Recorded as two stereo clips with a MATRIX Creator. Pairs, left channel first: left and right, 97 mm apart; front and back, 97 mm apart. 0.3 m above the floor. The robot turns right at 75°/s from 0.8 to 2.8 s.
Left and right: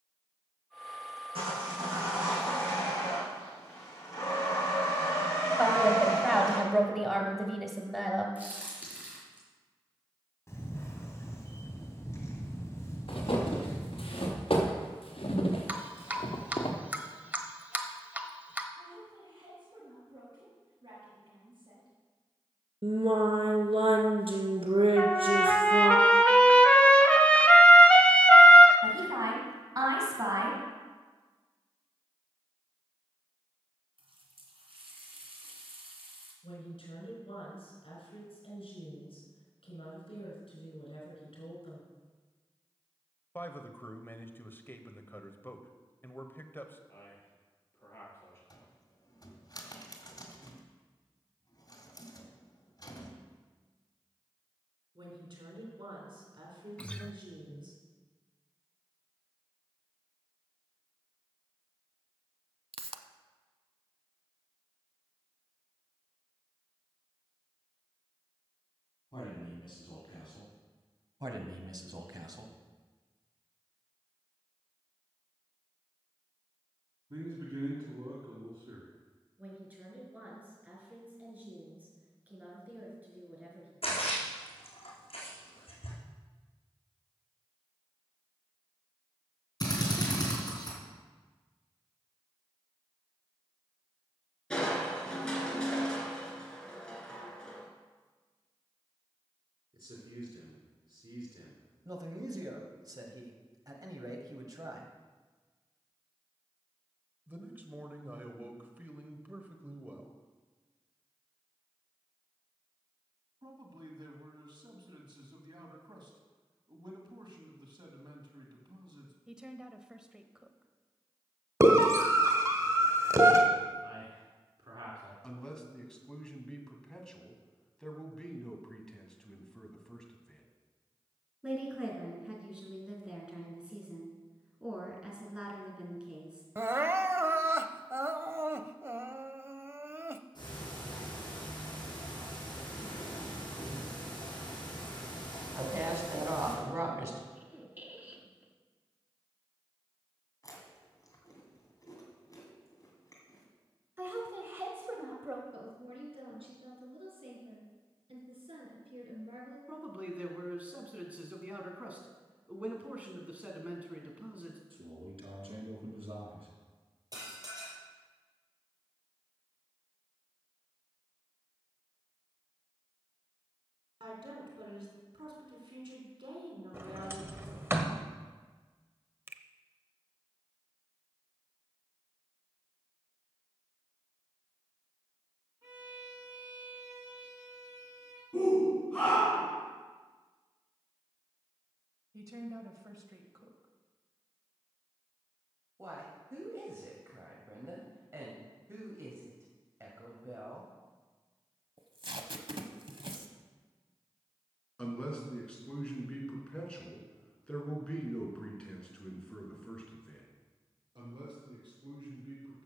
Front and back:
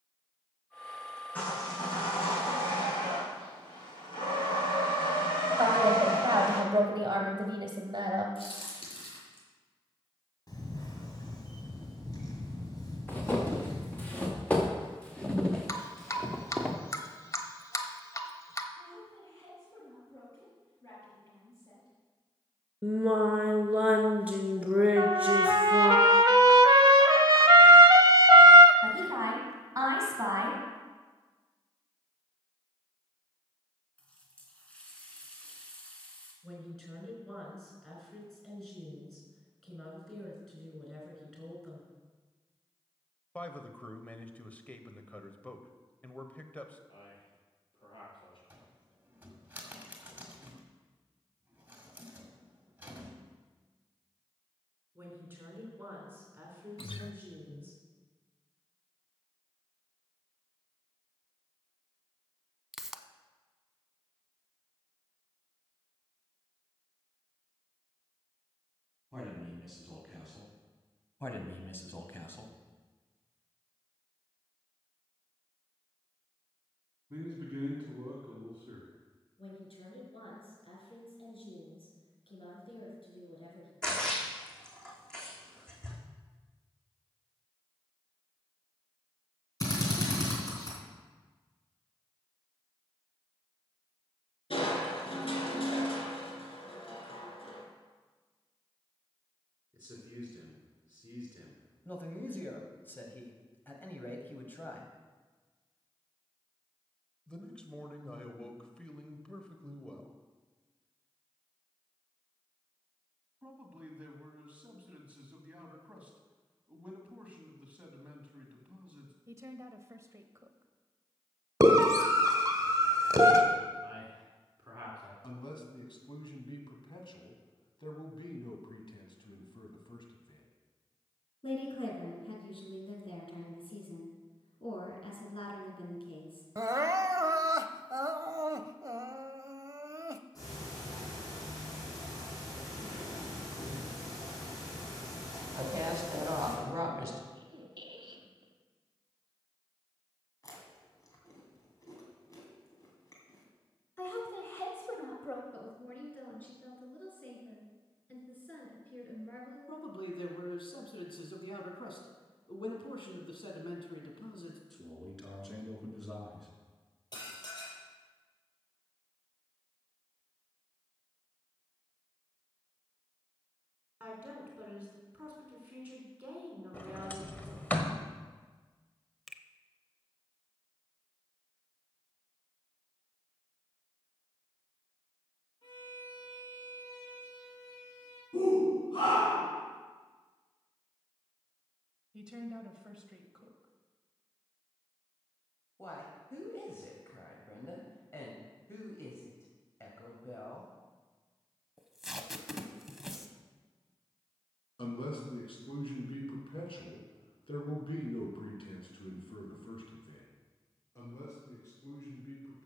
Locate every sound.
1.4 s sawing: 75° right, 6 m; by 6.6 s 35° left, 6 m
5.6 s a woman speaking: 175° right, 1.7 m
8.3 s a crack: 15° right, 5 m
10.5 s a camera shutter: 35° left, 2 m
13.1 s footsteps: 70° left, 5 m; by 16.7 s 90° left, 2.5 m
15.7 s dripping: 25° right, 1.0 m
18.8 s a woman speaking: 55° right, 6.5 m
22.8 s singing: 105° right, 1.9 m
25.0 s a trumpet: 165° left, 1.1 m
28.8 s a woman speaking: 130° right, 2.5 m
34.0 s a running tap: 75° right, 2.5 m
36.4 s a woman speaking: 85° left, 4.5 m
43.4 s a man speaking: 55° left, 1.0 m
46.9 s a man speaking: 25° left, 5.5 m
48.5 s a cupboard door: 115° left, 1.8 m
55.0 s a woman speaking: 115° right, 3 m
56.8 s a guitar: 15° left, 0.7 m
62.7 s a pop: 95° right, 0.6 m
69.1 s a man speaking: 95° left, 2.5 m
71.2 s a man speaking: 60° right, 1.5 m
77.1 s a man speaking: 115° right, 2.5 m
79.4 s a woman speaking: 15° right, 4.5 m
83.8 s a splash: 80° left, 3.5 m
89.6 s a drill: 50° left, 3.5 m
94.5 s crushing: 10° left, 2.5 m
99.7 s a man speaking: 110° right, 3.5 m
101.8 s a man speaking: 60° right, 1.9 m
107.3 s a man speaking: 60° right, 1.3 m
113.4 s a man speaking: 110° right, 2 m
119.3 s a woman speaking: 165° right, 1.1 m
121.6 s a scream: 135° right, 2 m
123.8 s a man speaking: 110° right, 3 m
125.2 s a man speaking: 10° left, 2 m
131.4 s a woman speaking: 10° right, 3 m
136.6 s crying: 145° right, 0.5 m
140.3 s ticking: 50° left, 6 m
145.6 s a woman speaking: 135° right, 2 m
147.3 s a squeak: 155° right, 1.3 m
150.4 s chewing: 45° left, 2.5 m
154.0 s a woman speaking: 45° right, 1.4 m
155.5 s a woman speaking: 70° right, 4 m
159.7 s a man speaking: 15° right, 2.5 m
164.7 s a man speaking: 90° right, 3.5 m
167.1 s dishes clattering: 40° right, 6 m
174.0 s a woman speaking: 110° right, 4 m
176.7 s a sliding door: 50° right, 1.3 m
179.3 s a finger snap: 90° right, 0.7 m
185.6 s a violin: 35° right, 5 m
188.3 s a shout: 15° left, 3.5 m
192.1 s a woman speaking: 105° right, 1.6 m
195.8 s a woman speaking: 45° right, 1.8 m
201.8 s tape being pulled: 95° right, 1.0 m
204.8 s a man speaking: 10° left, 3.5 m
210.9 s a man speaking: 55° right, 6 m